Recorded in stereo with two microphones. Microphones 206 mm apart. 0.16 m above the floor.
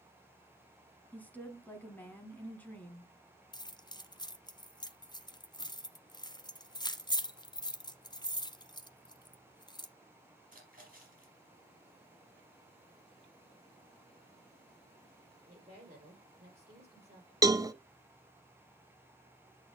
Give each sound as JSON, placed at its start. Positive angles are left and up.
{"t": 1.1, "sound": "a woman speaking", "side_deg": 10, "distance_m": 1.8}
{"t": 3.5, "sound": "keys jangling", "side_deg": 20, "distance_m": 0.7}
{"t": 10.5, "sound": "a splash", "side_deg": -40, "distance_m": 4.0}
{"t": 15.5, "sound": "a woman speaking", "side_deg": -30, "distance_m": 4.5}
{"t": 17.4, "sound": "a cowbell", "side_deg": -20, "distance_m": 0.6}